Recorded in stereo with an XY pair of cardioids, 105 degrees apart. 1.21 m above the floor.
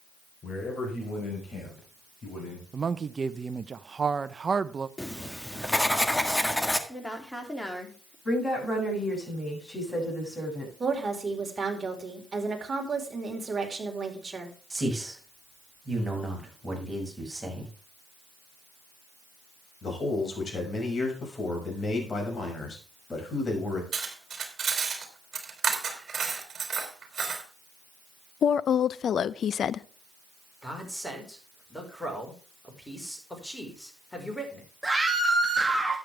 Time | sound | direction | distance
0.4 | a man speaking | 45° left | 4 m
2.7 | a woman speaking | 35° right | 0.9 m
5.0 | writing | 10° left | 1.7 m
6.9 | a woman speaking | 10° left | 3.5 m
8.2 | a woman speaking | 20° left | 8 m
10.8 | a woman speaking | 25° right | 4.5 m
14.7 | a man speaking | 5° right | 7 m
19.8 | a man speaking | 40° left | 6 m
23.9 | cutlery clinking | 40° right | 4 m
28.4 | a woman speaking | 55° left | 0.6 m
30.6 | a man speaking | 15° left | 5 m
34.8 | a scream | 5° right | 1.9 m